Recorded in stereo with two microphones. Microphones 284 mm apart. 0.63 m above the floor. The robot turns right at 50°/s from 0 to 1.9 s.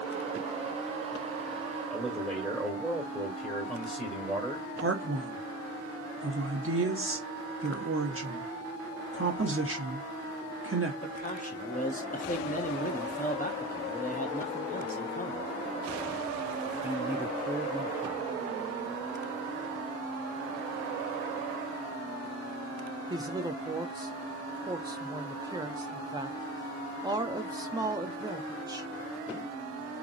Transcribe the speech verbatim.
A little later, a whirlpool appeared on the seething water. Part one of Ideas, Their Origin, Composition, Connect. But passion was a thing men and women fell back upon when they had nothing else in common. And neither cold nor hot. These little ports, ports more in appearance than fact, are of small advantage.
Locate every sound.
1.9 s a man speaking: 5° right (ahead or behind), 2.5 m
4.8 s a man speaking: 50° right (ahead or behind), 1.2 m
11.0 s a man speaking: 30° left (ahead or behind), 0.7 m
16.8 s a man speaking: 10° right (ahead or behind), 0.9 m
23.1 s a man speaking: 15° right (ahead or behind), 0.5 m